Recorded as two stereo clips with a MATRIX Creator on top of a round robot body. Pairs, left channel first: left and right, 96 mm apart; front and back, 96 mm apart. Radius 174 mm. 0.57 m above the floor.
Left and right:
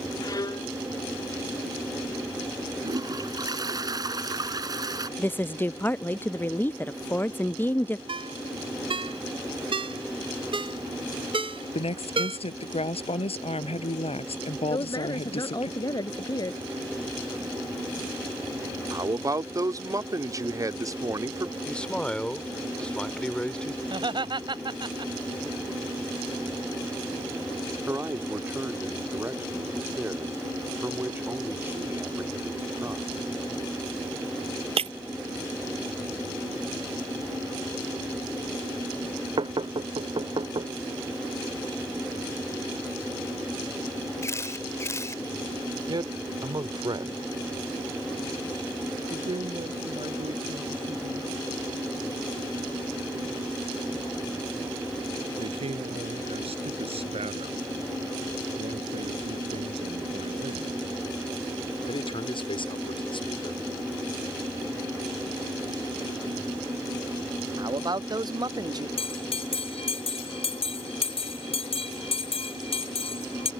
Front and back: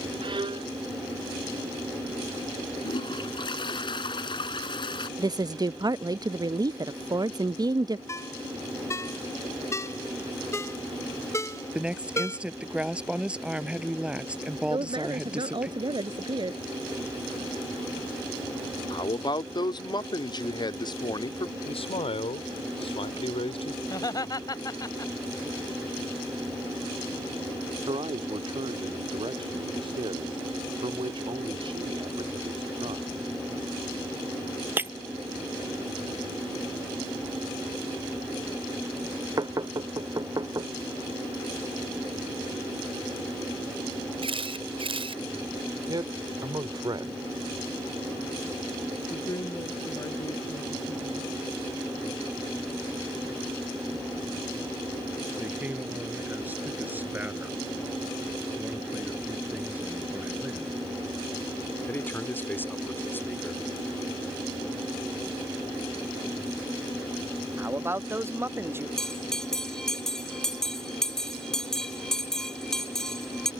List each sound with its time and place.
0.2 s a violin: 145° left
2.9 s a toilet flushing: 40° right
5.2 s a woman speaking: 150° left
8.1 s a ringtone: 60° right
11.8 s a woman speaking: 100° left
14.7 s a woman speaking: 140° left
18.9 s a man speaking: 40° right
21.6 s a man speaking: 10° left
23.9 s laughter: 50° right
27.9 s a man speaking: 155° right
34.8 s breaking glass: 110° right
39.4 s knocking: 125° right
44.2 s a camera shutter: 150° left
45.9 s a man speaking: 135° right
49.1 s a woman speaking: 60° right
55.4 s a man speaking: 105° right
61.9 s a man speaking: 70° left
67.6 s a man speaking: 120° right
69.0 s a bell: 85° left